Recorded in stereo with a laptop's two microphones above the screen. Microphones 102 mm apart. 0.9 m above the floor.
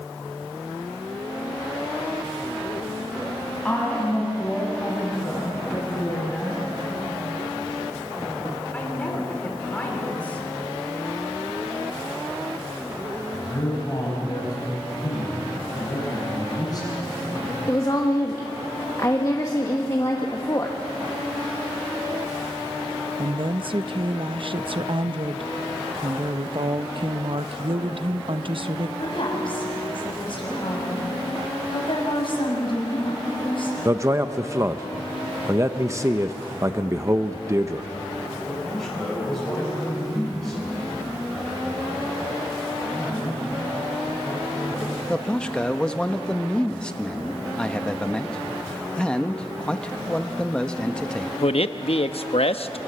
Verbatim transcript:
It was all new. I had never seen anything like it before. And then Sir Kay lashed at Sir Andred, and therewithal King Mark yielded him unto Sir Dick. Perhaps, said Mister Arthur, there are some doing. Now dry up the flood, and let me see if I can behold Deirdre. The Plashka was one of the meanest men I have ever met, and quite one of the most entertaining. Could it be expressed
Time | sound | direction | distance
3.6 | a woman speaking | 15° left (ahead or behind) | 5.5 m
8.7 | a woman speaking | 15° left (ahead or behind) | 3 m
13.3 | a man speaking | 40° left (ahead or behind) | 4 m
17.7 | a woman speaking | 30° left (ahead or behind) | 1.2 m
23.2 | a woman speaking | 55° right (ahead or behind) | 0.6 m
29.0 | a woman speaking | 55° left (ahead or behind) | 6.5 m
33.9 | a man speaking | 30° right (ahead or behind) | 0.9 m
38.4 | a man speaking | 5° left (ahead or behind) | 5 m
45.1 | a man speaking | 10° left (ahead or behind) | 1.3 m
51.4 | a man speaking | 65° left (ahead or behind) | 0.8 m